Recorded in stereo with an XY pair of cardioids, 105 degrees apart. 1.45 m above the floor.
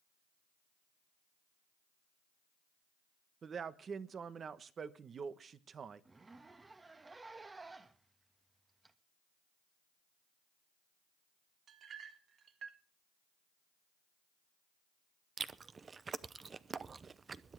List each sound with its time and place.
3.4 s a man speaking: 45° right, 1.2 m
6.0 s a zipper: 25° right, 1.3 m
11.7 s a clink: 50° right, 1.6 m
15.4 s chewing: 35° right, 0.7 m